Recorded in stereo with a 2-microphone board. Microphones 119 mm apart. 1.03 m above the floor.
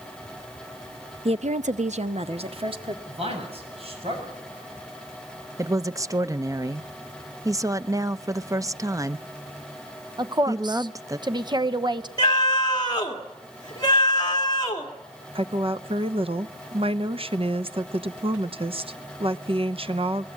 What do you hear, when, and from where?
1.2 s a woman speaking: 50° right (ahead or behind), 0.7 m; by 3.0 s 45° right (ahead or behind), 1.9 m
3.1 s a man speaking: 55° right (ahead or behind), 7 m
5.6 s a woman speaking: 25° right (ahead or behind), 0.6 m
10.2 s a woman speaking: 35° right (ahead or behind), 1.0 m
12.2 s a scream: 35° left (ahead or behind), 2 m
15.3 s a woman speaking: 50° right (ahead or behind), 0.8 m